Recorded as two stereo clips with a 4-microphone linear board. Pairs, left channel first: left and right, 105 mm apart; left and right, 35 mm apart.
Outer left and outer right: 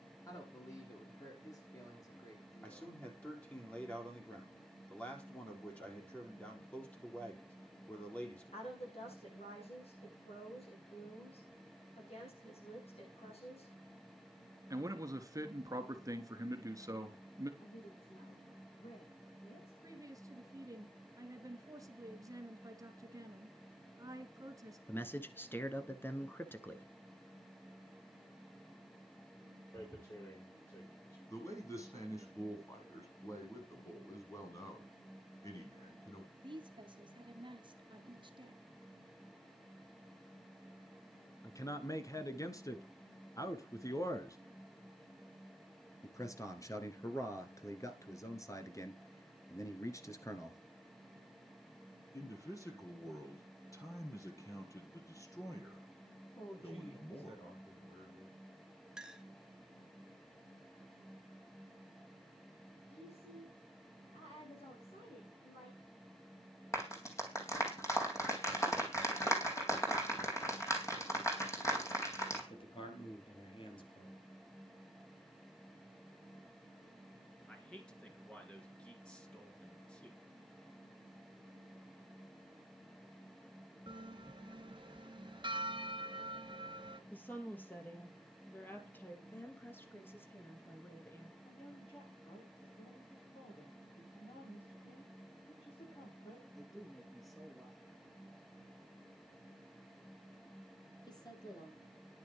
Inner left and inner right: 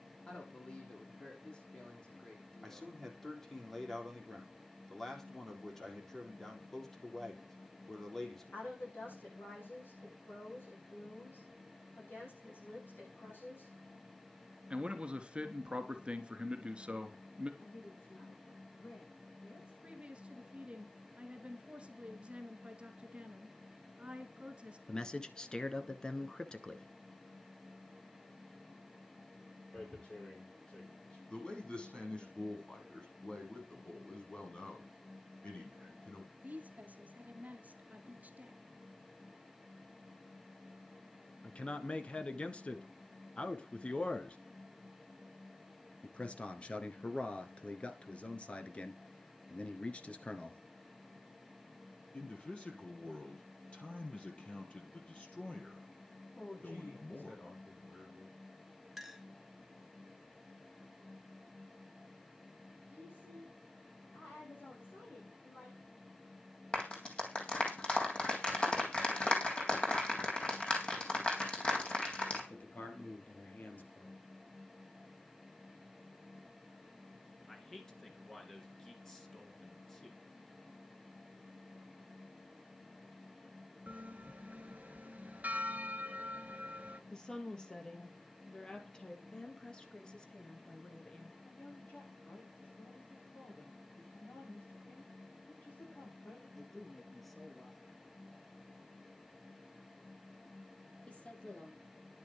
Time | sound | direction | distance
0.3 | a man speaking | 35° left (ahead or behind) | 5 m
2.6 | a man speaking | 15° left (ahead or behind) | 3.5 m
8.5 | a woman speaking | 70° left (ahead or behind) | 7 m
14.7 | a man speaking | 35° right (ahead or behind) | 1.6 m
17.6 | a woman speaking | 70° left (ahead or behind) | 8 m
19.8 | a woman speaking | 35° right (ahead or behind) | 1.8 m
24.9 | a man speaking | 20° left (ahead or behind) | 1.2 m
29.7 | tearing paper | 30° left (ahead or behind) | 5 m
31.3 | a man speaking | 30° left (ahead or behind) | 6 m
36.4 | a woman speaking | 50° right (ahead or behind) | 1.8 m
41.4 | a man speaking | 30° left (ahead or behind) | 1.3 m
46.0 | a man speaking | 30° left (ahead or behind) | 1.6 m
52.1 | a man speaking | 30° left (ahead or behind) | 2.5 m
56.4 | a man speaking | 65° left (ahead or behind) | 6 m
59.0 | a clink | 5° right (ahead or behind) | 1.4 m
62.9 | a woman speaking | 70° left (ahead or behind) | 7 m
66.7 | a clap | 30° left (ahead or behind) | 3.5 m
72.5 | a man speaking | 55° left (ahead or behind) | 3 m
77.4 | a man speaking | 10° left (ahead or behind) | 2 m
83.9 | a bell | 50° right (ahead or behind) | 1.2 m
87.1 | a woman speaking | 20° left (ahead or behind) | 2.5 m
89.3 | a woman speaking | 20° left (ahead or behind) | 1.7 m
91.5 | a woman speaking | 60° left (ahead or behind) | 7 m
96.5 | a man speaking | centre (ahead or behind) | 3.5 m
101.1 | a woman speaking | 40° left (ahead or behind) | 4 m